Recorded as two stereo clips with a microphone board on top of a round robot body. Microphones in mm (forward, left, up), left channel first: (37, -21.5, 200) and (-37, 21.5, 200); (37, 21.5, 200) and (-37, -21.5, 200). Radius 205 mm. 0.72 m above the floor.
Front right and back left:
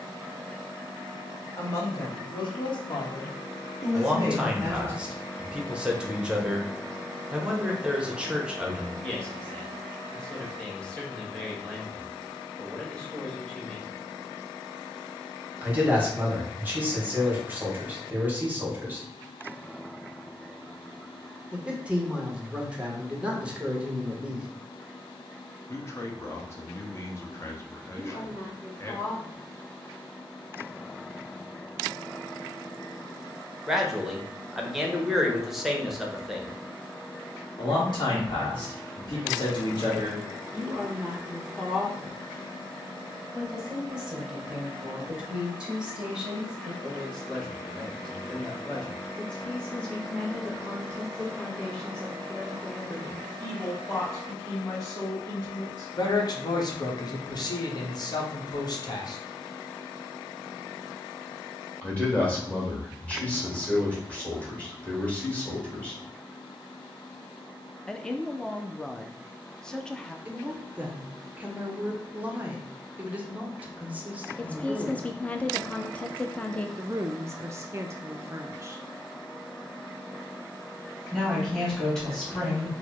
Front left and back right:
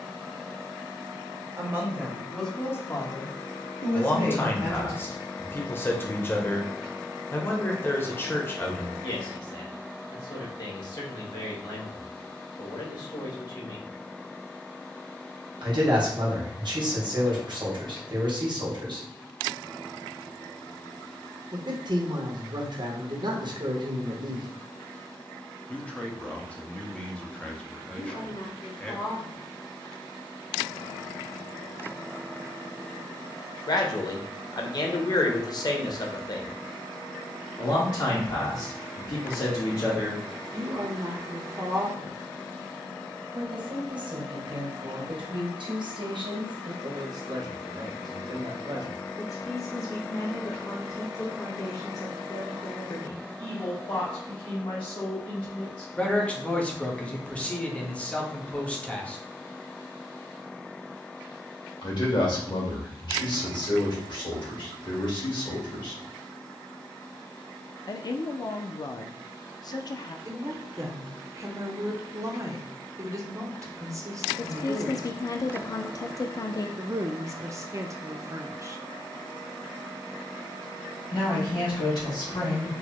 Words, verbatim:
Among them was Will's father, who A was long made time passed, agitated. and people said to each other, I wonder if there is a church out in the Yes, woods. exactly. That sort of thing is certainly very blamable. But what other stories would you read? I did ask Mother, and she said sailors were soldiers. They were sea soldiers. The fifteen miles of rough travel did not discourage even the legion. New trade routes and new means of You transportation. are not his And father. Gradually, I began to weary with the sameness of the thing. A long time passed, and people said to each other, You are not his father. Was the simple circuit, therefore, between two stations? It was pleasant for me, simply unpleasant. Its peace was dependent upon gentle gradations of character. Evil thoughts became my sole influence. Frederick's voice broke as he proceeded in his self-imposed task. I did ask Mother, and she said sailors were soldiers. They were sea soldiers. And in the long run, such a In what, happiness. then, can my word lie, if it is not to consist in Its a peace was will? dependent upon attentive foundation. The rooms were scantily furnished. Now I can't go till spring.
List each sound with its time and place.
1.6 s a woman speaking: 90° right, 1.5 m; by 4.9 s 40° left, 2.5 m
3.9 s a man speaking: 80° left, 0.9 m
9.0 s a man speaking: 45° left, 1.7 m
15.6 s a man speaking: 145° right, 1.5 m
21.5 s a man speaking: 135° right, 1.1 m
25.7 s a man speaking: 35° right, 1.1 m
27.9 s a woman speaking: 25° left, 2 m
33.7 s a man speaking: 65° left, 0.9 m
37.6 s a man speaking: 5° left, 1.3 m
40.5 s a woman speaking: 130° right, 1.1 m
43.3 s a woman speaking: 130° right, 1.6 m
46.8 s a man speaking: 110° right, 1.4 m
49.2 s a woman speaking: 45° left, 1.1 m
53.4 s a woman speaking: 20° left, 1.9 m
56.0 s a man speaking: 45° right, 1.1 m
61.8 s a man speaking: 40° left, 1.8 m
67.9 s a woman speaking: 50° left, 0.5 m
70.2 s a woman speaking: 150° right, 0.9 m
74.4 s a woman speaking: 35° left, 0.5 m
76.8 s a woman speaking: 175° right, 0.5 m
81.1 s a woman speaking: 55° left, 1.9 m